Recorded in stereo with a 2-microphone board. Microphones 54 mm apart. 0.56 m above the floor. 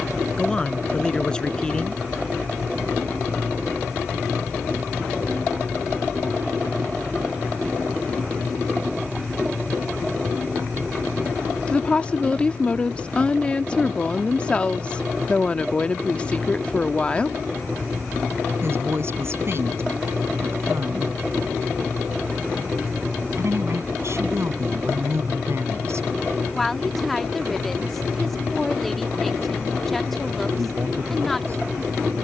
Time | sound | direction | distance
0.4 | a man speaking | 15° left (ahead or behind) | ?
11.7 | a woman speaking | 20° left (ahead or behind) | ?
18.6 | a woman speaking | 50° right (ahead or behind) | ?
23.4 | a woman speaking | 55° right (ahead or behind) | ?
26.5 | a woman speaking | 5° left (ahead or behind) | ?
30.5 | a man speaking | 55° right (ahead or behind) | ?